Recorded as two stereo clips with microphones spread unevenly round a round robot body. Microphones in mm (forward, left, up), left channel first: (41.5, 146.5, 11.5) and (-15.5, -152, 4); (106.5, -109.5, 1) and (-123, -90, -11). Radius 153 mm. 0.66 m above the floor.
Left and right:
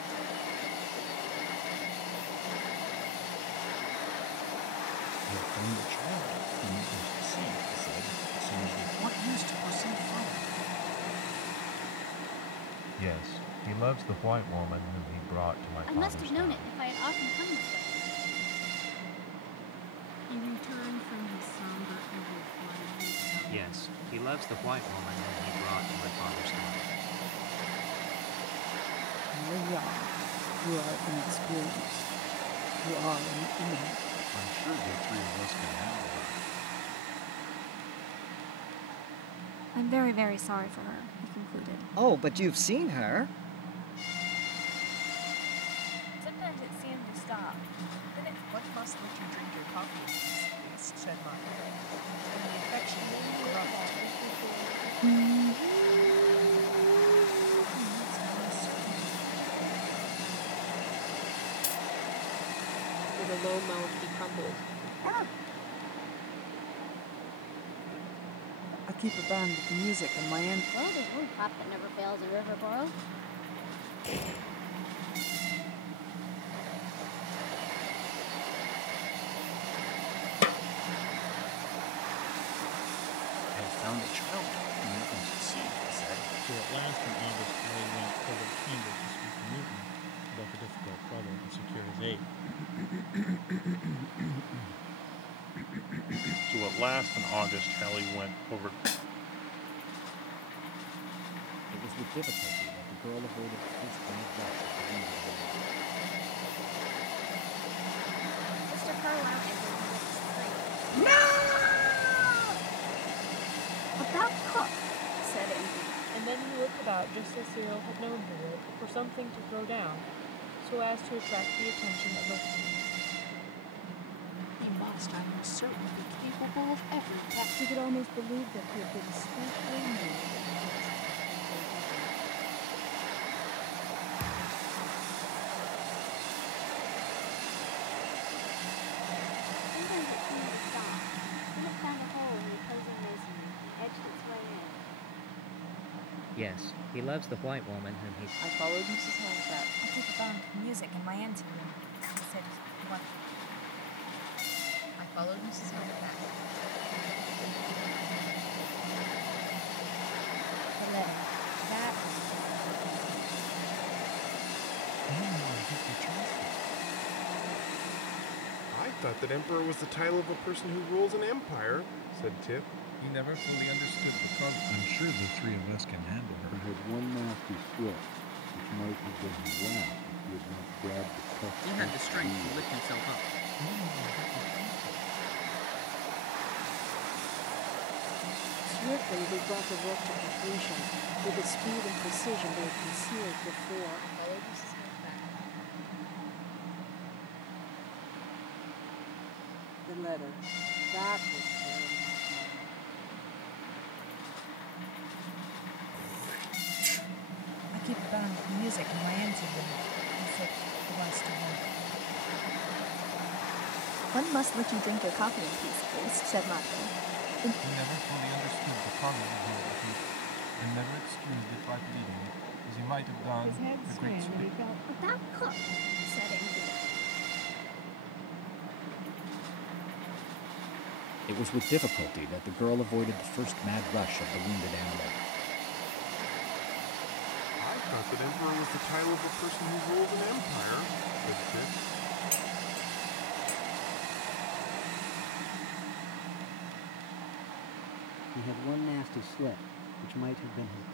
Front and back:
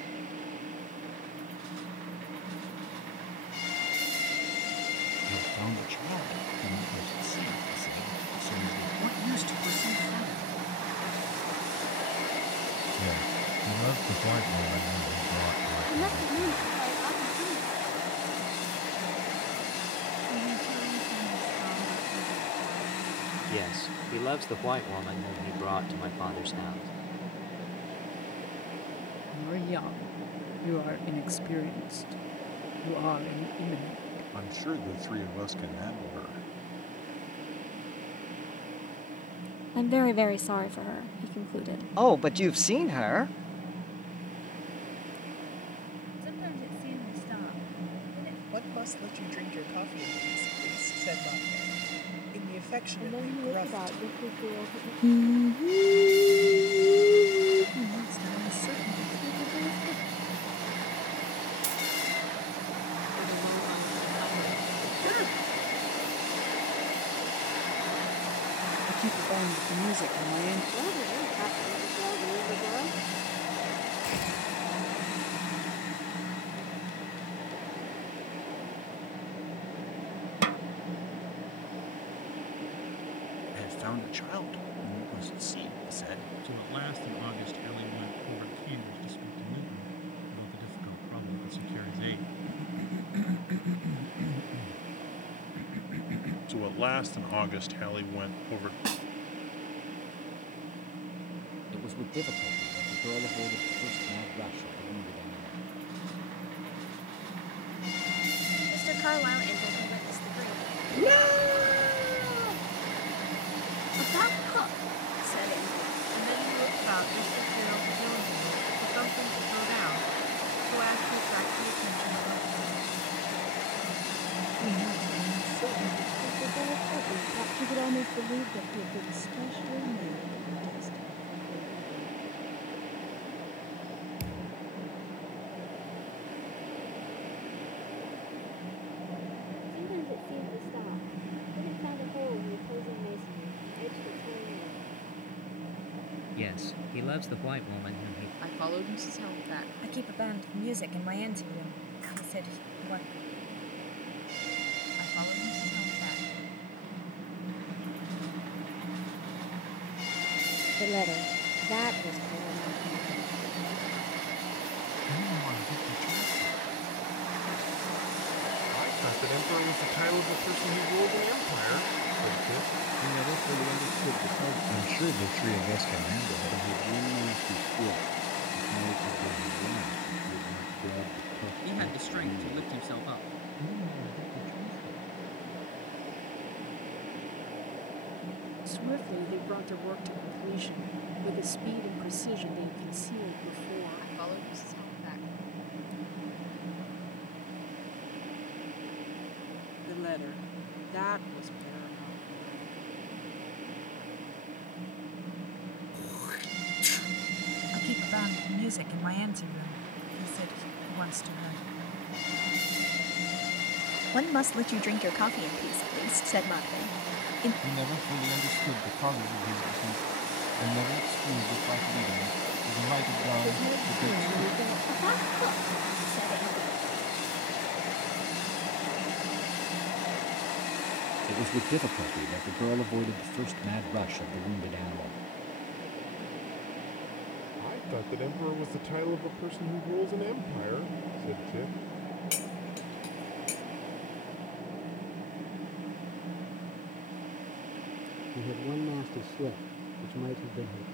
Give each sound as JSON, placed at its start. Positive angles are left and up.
{"t": 5.3, "sound": "a man speaking", "azimuth_deg": 20}
{"t": 9.0, "sound": "a woman speaking", "azimuth_deg": -145}
{"t": 13.0, "sound": "a man speaking", "azimuth_deg": 50}
{"t": 15.9, "sound": "a woman speaking", "azimuth_deg": 85}
{"t": 20.3, "sound": "a woman speaking", "azimuth_deg": 140}
{"t": 23.5, "sound": "a man speaking", "azimuth_deg": -75}
{"t": 29.3, "sound": "a woman speaking", "azimuth_deg": -30}
{"t": 34.3, "sound": "a man speaking", "azimuth_deg": -120}
{"t": 39.8, "sound": "a woman speaking", "azimuth_deg": -75}
{"t": 42.0, "sound": "a man speaking", "azimuth_deg": -105}
{"t": 46.2, "sound": "a woman speaking", "azimuth_deg": 110}
{"t": 48.5, "sound": "a woman speaking", "azimuth_deg": -130}
{"t": 53.0, "sound": "a woman speaking", "azimuth_deg": -105}
{"t": 55.0, "sound": "singing", "azimuth_deg": -80}
{"t": 57.8, "sound": "a woman speaking", "azimuth_deg": -105}
{"t": 61.6, "sound": "a dropped coin", "azimuth_deg": 145}
{"t": 63.2, "sound": "a woman speaking", "azimuth_deg": 165}
{"t": 64.8, "sound": "a dog barking", "azimuth_deg": -140}
{"t": 68.9, "sound": "a woman speaking", "azimuth_deg": -175}
{"t": 70.7, "sound": "a woman speaking", "azimuth_deg": 75}
{"t": 74.0, "sound": "a gunshot", "azimuth_deg": 10}
{"t": 80.4, "sound": "a snare drum", "azimuth_deg": 135}
{"t": 83.5, "sound": "a man speaking", "azimuth_deg": -15}
{"t": 86.4, "sound": "a man speaking", "azimuth_deg": 150}
{"t": 92.5, "sound": "a cough", "azimuth_deg": 170}
{"t": 96.5, "sound": "a man speaking", "azimuth_deg": -20}
{"t": 98.8, "sound": "a snare drum", "azimuth_deg": 135}
{"t": 101.7, "sound": "a man speaking", "azimuth_deg": -145}
{"t": 108.7, "sound": "a woman speaking", "azimuth_deg": -45}
{"t": 110.9, "sound": "a scream", "azimuth_deg": 105}
{"t": 114.0, "sound": "a woman speaking", "azimuth_deg": -5}
{"t": 116.1, "sound": "a woman speaking", "azimuth_deg": -175}
{"t": 124.6, "sound": "a woman speaking", "azimuth_deg": 90}
{"t": 127.5, "sound": "a woman speaking", "azimuth_deg": -150}
{"t": 134.2, "sound": "a thud", "azimuth_deg": 165}
{"t": 139.7, "sound": "a woman speaking", "azimuth_deg": 110}
{"t": 146.4, "sound": "a man speaking", "azimuth_deg": -15}
{"t": 148.4, "sound": "a woman speaking", "azimuth_deg": -175}
{"t": 149.8, "sound": "a woman speaking", "azimuth_deg": -135}
{"t": 152.0, "sound": "a camera shutter", "azimuth_deg": 120}
{"t": 155.0, "sound": "a woman speaking", "azimuth_deg": 130}
{"t": 160.8, "sound": "a woman speaking", "azimuth_deg": -85}
{"t": 165.1, "sound": "a man speaking", "azimuth_deg": 15}
{"t": 168.7, "sound": "a man speaking", "azimuth_deg": 135}
{"t": 173.0, "sound": "a man speaking", "azimuth_deg": 65}
{"t": 174.7, "sound": "a man speaking", "azimuth_deg": -60}
{"t": 176.5, "sound": "a man speaking", "azimuth_deg": 5}
{"t": 181.6, "sound": "a man speaking", "azimuth_deg": 135}
{"t": 183.6, "sound": "a man speaking", "azimuth_deg": -155}
{"t": 188.7, "sound": "a woman speaking", "azimuth_deg": 170}
{"t": 194.0, "sound": "a woman speaking", "azimuth_deg": 15}
{"t": 199.9, "sound": "a woman speaking", "azimuth_deg": -25}
{"t": 205.9, "sound": "throat clearing", "azimuth_deg": -35}
{"t": 207.7, "sound": "a woman speaking", "azimuth_deg": -165}
{"t": 214.1, "sound": "a woman speaking", "azimuth_deg": -30}
{"t": 217.6, "sound": "a man speaking", "azimuth_deg": -120}
{"t": 223.4, "sound": "a woman speaking", "azimuth_deg": -145}
{"t": 224.9, "sound": "a woman speaking", "azimuth_deg": -60}
{"t": 231.3, "sound": "a man speaking", "azimuth_deg": 135}
{"t": 237.6, "sound": "a man speaking", "azimuth_deg": 110}
{"t": 242.3, "sound": "cutlery clinking", "azimuth_deg": -25}
{"t": 248.3, "sound": "a man speaking", "azimuth_deg": 105}